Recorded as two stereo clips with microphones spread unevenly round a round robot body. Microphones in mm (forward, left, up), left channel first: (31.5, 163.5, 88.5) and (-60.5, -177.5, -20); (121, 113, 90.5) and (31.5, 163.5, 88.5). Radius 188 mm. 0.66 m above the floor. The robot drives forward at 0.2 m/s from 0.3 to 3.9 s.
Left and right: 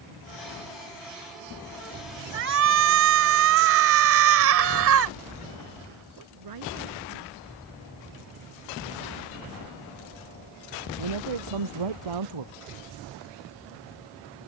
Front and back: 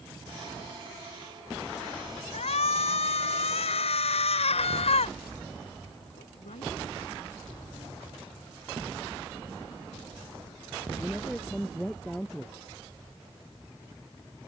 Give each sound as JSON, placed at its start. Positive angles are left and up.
{"t": 2.3, "sound": "a shout", "azimuth_deg": -50}
{"t": 6.2, "sound": "a woman speaking", "azimuth_deg": -70}
{"t": 11.0, "sound": "a man speaking", "azimuth_deg": -120}